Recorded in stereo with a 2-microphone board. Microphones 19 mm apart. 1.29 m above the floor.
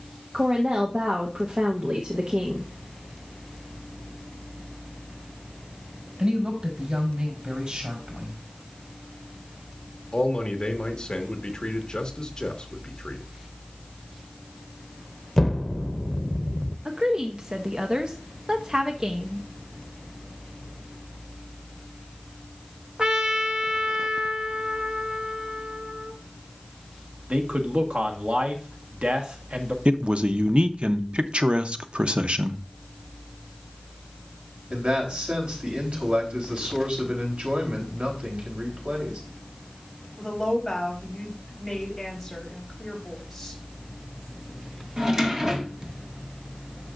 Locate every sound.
0.3 s a woman speaking: 65° right (ahead or behind), 1.0 m
6.2 s a woman speaking: 60° right (ahead or behind), 5 m
10.1 s a man speaking: 35° left (ahead or behind), 1.7 m
15.4 s an explosion: 15° left (ahead or behind), 0.5 m
16.9 s a woman speaking: 40° right (ahead or behind), 0.8 m
23.0 s a trumpet: 45° right (ahead or behind), 0.9 m
27.3 s a man speaking: 85° right, 1.5 m
29.9 s a man speaking: 65° right (ahead or behind), 0.8 m
34.7 s a man speaking: 80° right, 4 m
40.2 s a woman speaking: 5° left (ahead or behind), 4 m
45.0 s a drawer: 35° right (ahead or behind), 1.7 m